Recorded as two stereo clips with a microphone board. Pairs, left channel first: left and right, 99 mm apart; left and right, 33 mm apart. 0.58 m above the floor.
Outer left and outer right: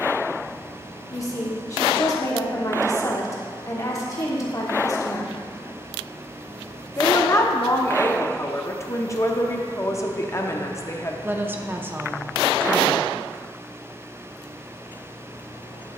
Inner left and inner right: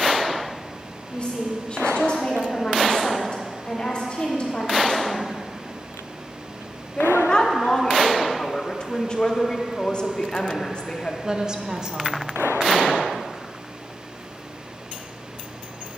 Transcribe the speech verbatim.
You see, she's just made up her mind to sell it and asked him to find a customer. They were not long able, however, to enjoy the repose of the eminence they had. Let us pass on.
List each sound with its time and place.
1.1 s a woman speaking: 35° left (ahead or behind), 1.4 m
7.0 s a woman speaking: 30° left (ahead or behind), 0.7 m
11.2 s a woman speaking: 20° right (ahead or behind), 0.6 m